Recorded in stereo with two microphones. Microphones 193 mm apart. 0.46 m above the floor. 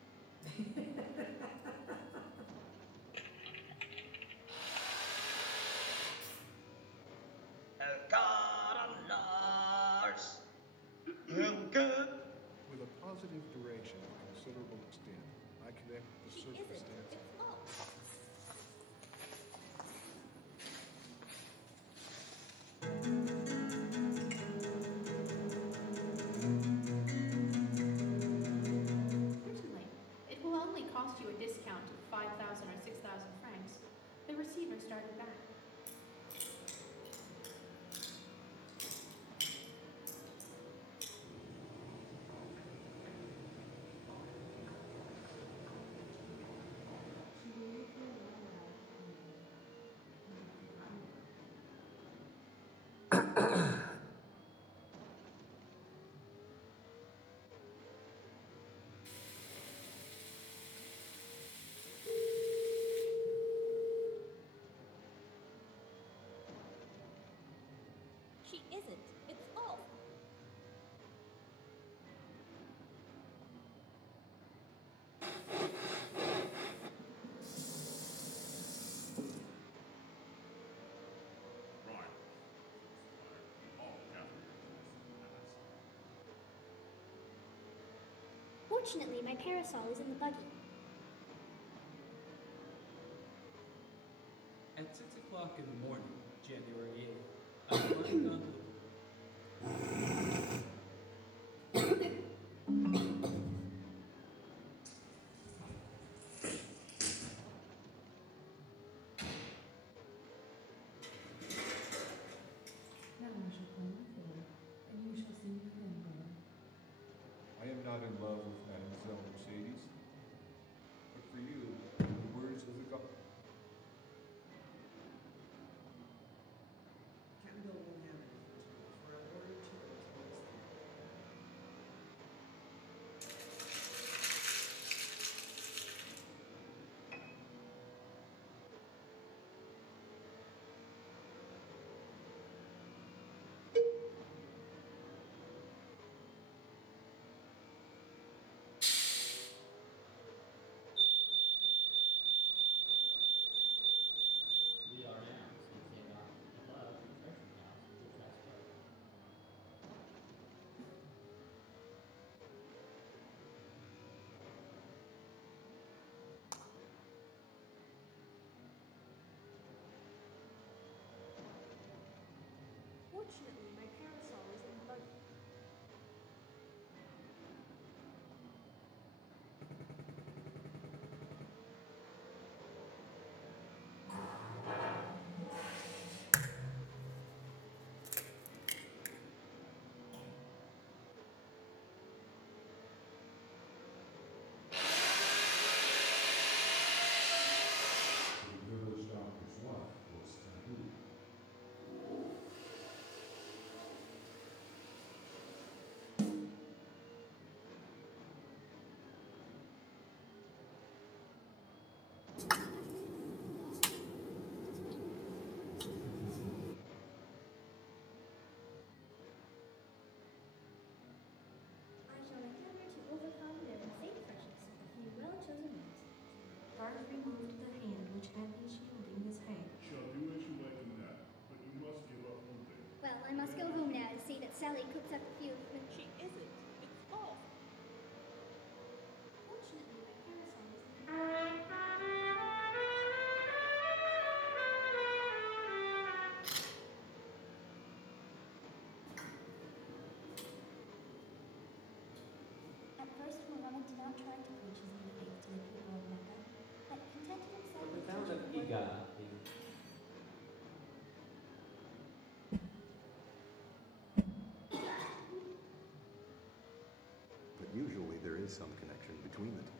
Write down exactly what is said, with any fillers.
El Carlos. El good. With a positive duration of considerable extent, I connect the circumstance. Certainly. It will only cost you a discount of five thousand or six thousand francs. The receiver started back. She isn't. It's false. Fortunately, my parasol is in the buggy. At six o'clock in the morning, January eighth, I was working on the I am not in love with Mademoiselle Mercedes, but for you, the words of the God. Kendall will have it for a word to We are now, since they are above the treasure house with the transport. Fortunately, my parasol is in the buggy. Garth removed the hand which had been shielding his head. Shall do as you like in that, but you must give up one thing. Well, I must go home now to see that Sally cooks up the field when she isn't. It's off. Fortunately, my parasol is in At first, Muhammad did not try to preach his new faith to the people of Mecca, but contented himself with teaching the But usually there is some connection between the two.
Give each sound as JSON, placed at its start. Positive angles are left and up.
{"t": 0.4, "sound": "a giggle", "side_deg": 70, "distance_m": 5.5}
{"t": 3.1, "sound": "typing on a keyboard", "side_deg": 30, "distance_m": 0.9}
{"t": 4.5, "sound": "a drill", "side_deg": 70, "distance_m": 6.5}
{"t": 6.2, "sound": "a dropped coin", "side_deg": 70, "distance_m": 6.0}
{"t": 7.8, "sound": "singing", "side_deg": -70, "distance_m": 1.0}
{"t": 11.1, "sound": "throat clearing", "side_deg": 40, "distance_m": 1.7}
{"t": 12.7, "sound": "a man speaking", "side_deg": 0, "distance_m": 1.4}
{"t": 16.3, "sound": "a woman speaking", "side_deg": 50, "distance_m": 1.5}
{"t": 17.7, "sound": "footsteps", "side_deg": -5, "distance_m": 1.6}
{"t": 22.8, "sound": "a guitar", "side_deg": 30, "distance_m": 3.5}
{"t": 29.4, "sound": "a woman speaking", "side_deg": 40, "distance_m": 3.5}
{"t": 35.9, "sound": "crushing", "side_deg": 35, "distance_m": 6.5}
{"t": 41.2, "sound": "boiling", "side_deg": 50, "distance_m": 6.0}
{"t": 47.3, "sound": "a woman speaking", "side_deg": 75, "distance_m": 5.5}
{"t": 53.1, "sound": "throat clearing", "side_deg": 10, "distance_m": 0.8}
{"t": 59.0, "sound": "frying", "side_deg": 65, "distance_m": 4.0}
{"t": 62.0, "sound": "a phone ringing", "side_deg": 75, "distance_m": 6.0}
{"t": 68.4, "sound": "a woman speaking", "side_deg": -25, "distance_m": 0.7}
{"t": 75.2, "sound": "breathing", "side_deg": -10, "distance_m": 0.9}
{"t": 77.0, "sound": "dishes clattering", "side_deg": 20, "distance_m": 1.6}
{"t": 81.8, "sound": "a man speaking", "side_deg": 50, "distance_m": 2.5}
{"t": 88.7, "sound": "a woman speaking", "side_deg": 35, "distance_m": 1.1}
{"t": 94.8, "sound": "a man speaking", "side_deg": 65, "distance_m": 2.5}
{"t": 97.7, "sound": "a cough", "side_deg": -25, "distance_m": 0.9}
{"t": 102.7, "sound": "a ringtone", "side_deg": -10, "distance_m": 0.9}
{"t": 104.8, "sound": "tearing paper", "side_deg": 55, "distance_m": 8.0}
{"t": 109.2, "sound": "an explosion", "side_deg": 30, "distance_m": 3.0}
{"t": 111.0, "sound": "cutlery clinking", "side_deg": 60, "distance_m": 2.5}
{"t": 113.2, "sound": "a woman speaking", "side_deg": 60, "distance_m": 2.5}
{"t": 117.6, "sound": "a man speaking", "side_deg": 45, "distance_m": 2.5}
{"t": 122.0, "sound": "a thud", "side_deg": 70, "distance_m": 1.3}
{"t": 127.4, "sound": "a woman speaking", "side_deg": 45, "distance_m": 5.0}
{"t": 133.2, "sound": "crumpling", "side_deg": 50, "distance_m": 2.5}
{"t": 137.1, "sound": "a piano", "side_deg": 45, "distance_m": 2.0}
{"t": 143.8, "sound": "a cowbell", "side_deg": -55, "distance_m": 1.2}
{"t": 148.8, "sound": "a hiss", "side_deg": 65, "distance_m": 3.5}
{"t": 151.0, "sound": "a fire alarm", "side_deg": 65, "distance_m": 6.5}
{"t": 154.8, "sound": "a man speaking", "side_deg": 30, "distance_m": 5.0}
{"t": 160.8, "sound": "a snare drum", "side_deg": 75, "distance_m": 6.5}
{"t": 166.5, "sound": "a clap", "side_deg": 40, "distance_m": 1.3}
{"t": 173.1, "sound": "a woman speaking", "side_deg": -15, "distance_m": 1.4}
{"t": 179.6, "sound": "a gunshot", "side_deg": 50, "distance_m": 1.3}
{"t": 184.1, "sound": "a running tap", "side_deg": 40, "distance_m": 8.0}
{"t": 186.3, "sound": "a crack", "side_deg": -15, "distance_m": 0.7}
{"t": 190.1, "sound": "a clunk", "side_deg": 70, "distance_m": 8.0}
{"t": 194.7, "sound": "a drill", "side_deg": 55, "distance_m": 4.5}
{"t": 198.4, "sound": "a man speaking", "side_deg": 45, "distance_m": 8.5}
{"t": 201.7, "sound": "a toilet flushing", "side_deg": 40, "distance_m": 6.5}
{"t": 206.2, "sound": "a snare drum", "side_deg": 10, "distance_m": 2.5}
{"t": 212.4, "sound": "a pop", "side_deg": 0, "distance_m": 0.5}
{"t": 215.8, "sound": "laughter", "side_deg": 35, "distance_m": 4.5}
{"t": 222.1, "sound": "a woman speaking", "side_deg": 55, "distance_m": 2.0}
{"t": 226.8, "sound": "a woman speaking", "side_deg": 35, "distance_m": 3.0}
{"t": 229.8, "sound": "a man speaking", "side_deg": 60, "distance_m": 5.0}
{"t": 233.0, "sound": "a woman speaking", "side_deg": 45, "distance_m": 1.3}
{"t": 235.9, "sound": "a woman speaking", "side_deg": -35, "distance_m": 1.2}
{"t": 239.5, "sound": "a woman speaking", "side_deg": 25, "distance_m": 4.0}
{"t": 241.1, "sound": "a trumpet", "side_deg": 70, "distance_m": 4.5}
{"t": 246.4, "sound": "a camera shutter", "side_deg": 75, "distance_m": 5.0}
{"t": 249.1, "sound": "a pop", "side_deg": 60, "distance_m": 5.0}
{"t": 253.0, "sound": "a woman speaking", "side_deg": 35, "distance_m": 4.0}
{"t": 257.8, "sound": "a man speaking", "side_deg": 30, "distance_m": 2.0}
{"t": 259.4, "sound": "cutlery clinking", "side_deg": 55, "distance_m": 7.5}
{"t": 262.5, "sound": "a whoosh", "side_deg": -40, "distance_m": 0.6}
{"t": 264.7, "sound": "a cough", "side_deg": 30, "distance_m": 5.0}
{"t": 267.6, "sound": "a man speaking", "side_deg": -20, "distance_m": 0.9}